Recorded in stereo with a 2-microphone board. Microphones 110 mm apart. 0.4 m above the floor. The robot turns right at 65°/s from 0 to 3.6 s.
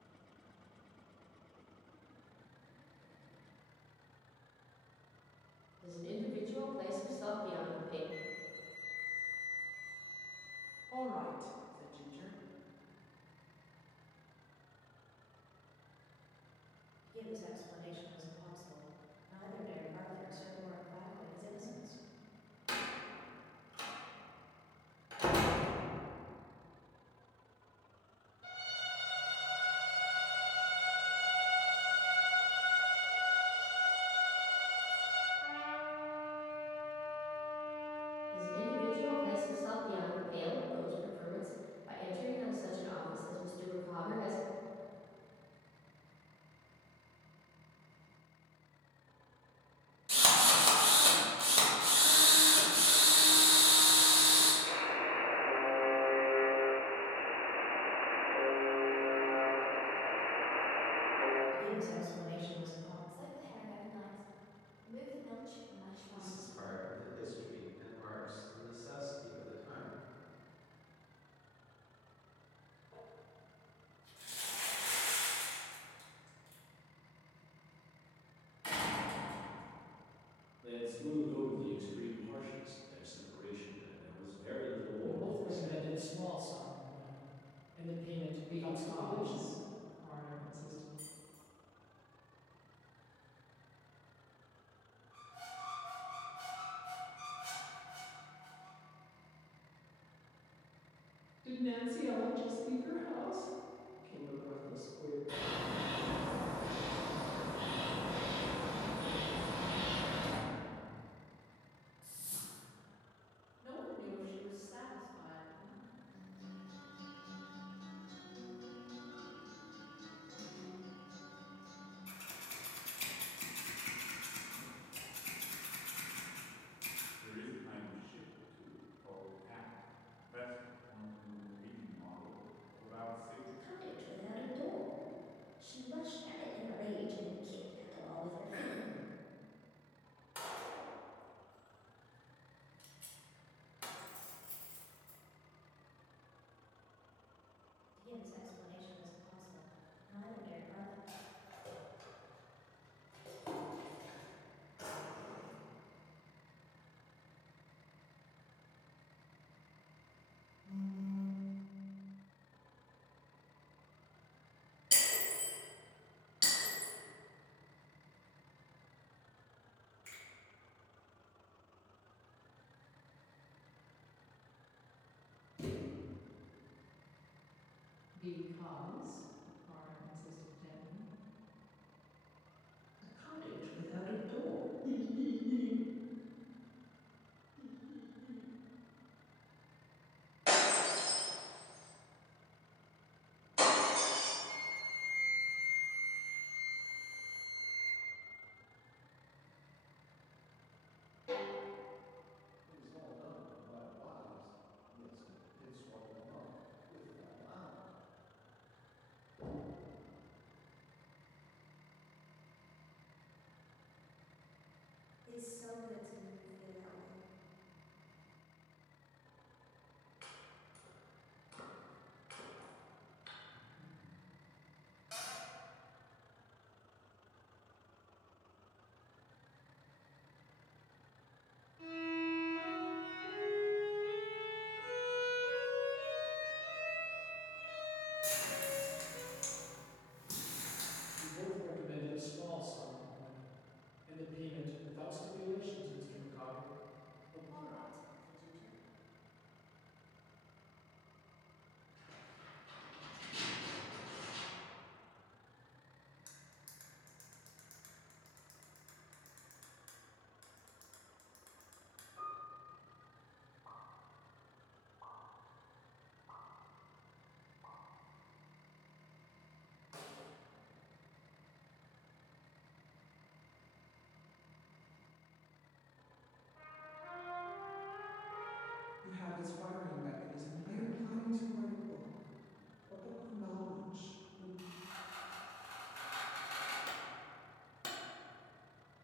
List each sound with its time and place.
5.8 s a woman speaking: 5° right (ahead or behind), 0.9 m
8.1 s a flute: 65° left (ahead or behind), 0.6 m
10.9 s a woman speaking: 15° left (ahead or behind), 0.8 m
17.1 s a woman speaking: 40° right (ahead or behind), 0.9 m
22.7 s a door slam: 40° right (ahead or behind), 0.6 m
28.4 s a violin: 45° right (ahead or behind), 0.7 m
35.4 s a trumpet: 25° right (ahead or behind), 1.9 m
38.3 s a woman speaking: 20° left (ahead or behind), 1.0 m
50.1 s a drill: 55° right (ahead or behind), 0.6 m
54.6 s a buzzer: 60° right (ahead or behind), 2.0 m
61.5 s a woman speaking: 30° left (ahead or behind), 1.6 m
63.1 s a woman speaking: 40° left (ahead or behind), 1.4 m
66.2 s a man speaking: 25° left (ahead or behind), 1.7 m
72.9 s crumpling: 25° left (ahead or behind), 1.4 m
78.6 s a door slam: 45° left (ahead or behind), 1.9 m
80.6 s a man speaking: 30° right (ahead or behind), 0.9 m
85.0 s a man speaking: 20° left (ahead or behind), 0.9 m
88.4 s a woman speaking: 25° left (ahead or behind), 1.3 m
91.0 s keys jangling: 35° right (ahead or behind), 1.7 m
95.1 s a squeak: 15° right (ahead or behind), 1.0 m
101.4 s a woman speaking: 25° left (ahead or behind), 0.9 m
105.3 s a bird: 30° right (ahead or behind), 0.8 m
112.0 s a whoosh: 45° right (ahead or behind), 1.4 m
113.6 s a woman speaking: 30° left (ahead or behind), 1.7 m
116.1 s a guitar: 35° right (ahead or behind), 1.3 m
122.1 s scissors: 70° left (ahead or behind), 0.6 m
127.2 s a man speaking: 25° left (ahead or behind), 1.7 m
133.5 s a woman speaking: 50° right (ahead or behind), 2.0 m
138.5 s throat clearing: 30° right (ahead or behind), 1.8 m
140.3 s a gunshot: 15° right (ahead or behind), 0.5 m
144.0 s keys jangling: 45° left (ahead or behind), 0.9 m
148.0 s a woman speaking: 45° left (ahead or behind), 1.4 m
151.1 s a rattle: 25° left (ahead or behind), 1.3 m
154.8 s a drawer: 35° left (ahead or behind), 0.9 m
160.6 s a phone buzzing: 25° right (ahead or behind), 0.9 m
164.9 s breaking glass: 55° right (ahead or behind), 1.0 m
170.1 s a finger snap: 15° left (ahead or behind), 1.3 m
175.6 s a thud: 30° left (ahead or behind), 1.1 m
178.1 s a woman speaking: 10° right (ahead or behind), 1.4 m
183.0 s a woman speaking: 20° right (ahead or behind), 1.5 m
184.8 s laughter: 30° right (ahead or behind), 1.6 m
187.6 s laughter: 50° right (ahead or behind), 1.9 m
190.5 s breaking glass: 70° right (ahead or behind), 1.4 m
194.5 s a flute: 5° left (ahead or behind), 1.1 m
201.3 s a violin: 25° left (ahead or behind), 0.7 m
202.7 s a man speaking: 50° right (ahead or behind), 1.3 m
209.4 s knocking: 40° left (ahead or behind), 0.8 m
215.3 s a woman speaking: 20° right (ahead or behind), 0.8 m
220.2 s chopping: 20° left (ahead or behind), 1.2 m
223.5 s breathing: 15° right (ahead or behind), 1.9 m
225.1 s a cupboard door: centre (ahead or behind), 0.7 m
231.8 s a violin: 75° right (ahead or behind), 0.9 m
238.2 s frying: 30° left (ahead or behind), 0.8 m
241.2 s a man speaking: 15° left (ahead or behind), 1.1 m
247.5 s a woman speaking: centre (ahead or behind), 1.0 m
252.0 s tearing paper: 60° right (ahead or behind), 1.7 m
256.3 s cutlery clinking: 45° right (ahead or behind), 0.5 m
262.2 s a piano: 55° right (ahead or behind), 1.7 m
263.6 s a pop: 25° right (ahead or behind), 1.0 m
269.9 s a snare drum: 30° right (ahead or behind), 0.5 m
276.6 s a trumpet: 15° left (ahead or behind), 1.4 m
279.0 s a woman speaking: 5° right (ahead or behind), 0.7 m
280.6 s a woman speaking: 10° left (ahead or behind), 1.3 m
284.6 s a squeak: 30° left (ahead or behind), 1.4 m
286.9 s a clunk: 40° left (ahead or behind), 0.7 m